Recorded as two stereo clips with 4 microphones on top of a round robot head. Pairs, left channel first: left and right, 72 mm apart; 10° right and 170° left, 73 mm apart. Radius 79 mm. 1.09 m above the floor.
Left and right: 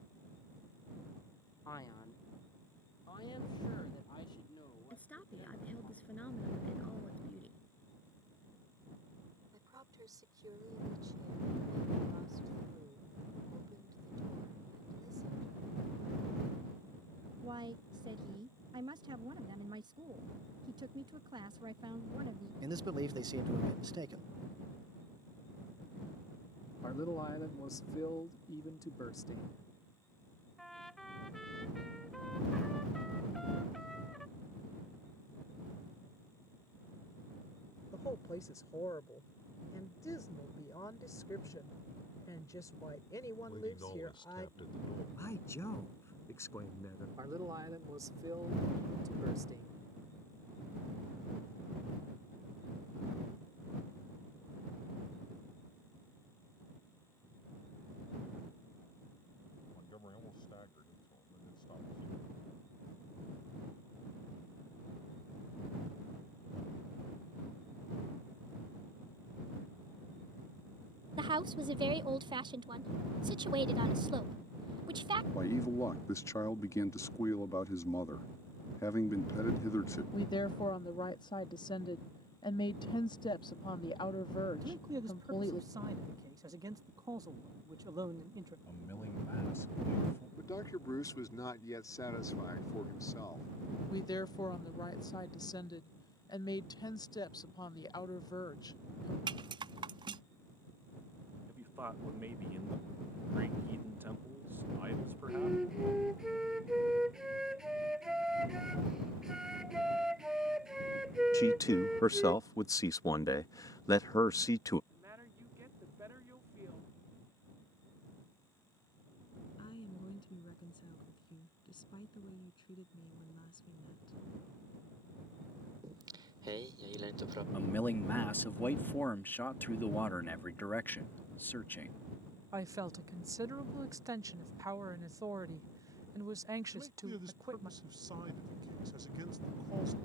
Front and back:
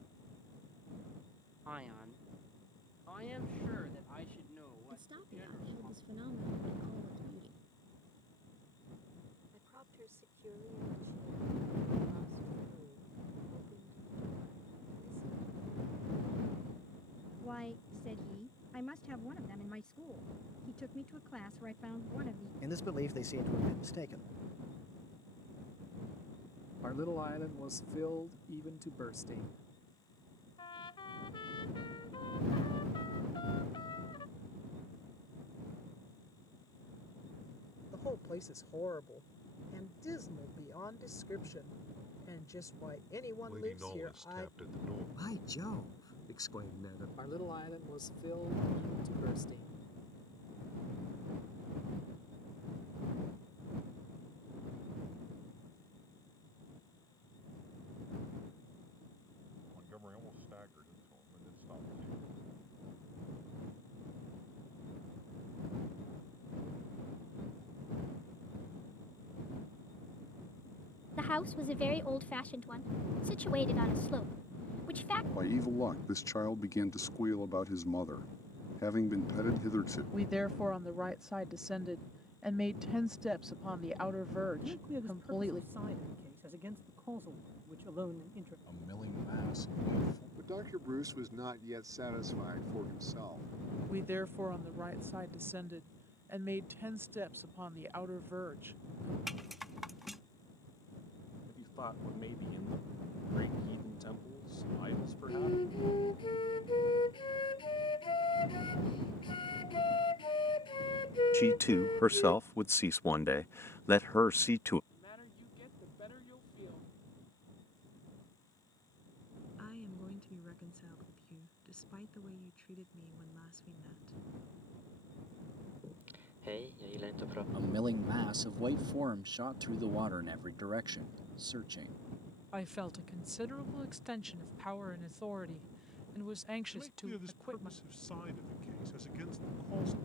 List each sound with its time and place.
1.7 s a man speaking: 115° left; by 5.9 s 60° left
4.9 s a woman speaking: 160° left
9.5 s a woman speaking: 125° right
17.4 s a woman speaking: 90° right
22.6 s a man speaking: 60° right
26.8 s a man speaking: 45° left
30.6 s a trumpet: 5° left
37.9 s a woman speaking: 35° left
43.5 s a man speaking: 90° left
45.2 s a man speaking: 30° left
47.2 s a man speaking: 40° right
59.7 s a man speaking: 105° left
71.2 s a woman speaking: 80° right
75.3 s a man speaking: 35° left
80.1 s a woman speaking: 90° left
84.6 s a man speaking: 125° right
88.7 s a man speaking: 30° left
90.4 s a man speaking: 130° left
93.9 s a woman speaking: 115° left
99.3 s a rattle: 100° right
101.5 s a man speaking: 30° right
105.3 s a flute: 5° right
111.3 s a man speaking: 45° left
114.9 s a woman speaking: 30° right
119.6 s a woman speaking: 70° left
125.8 s singing: 115° right
127.5 s a man speaking: 155° left
132.5 s a woman speaking: 105° right
136.7 s a man speaking: 90° right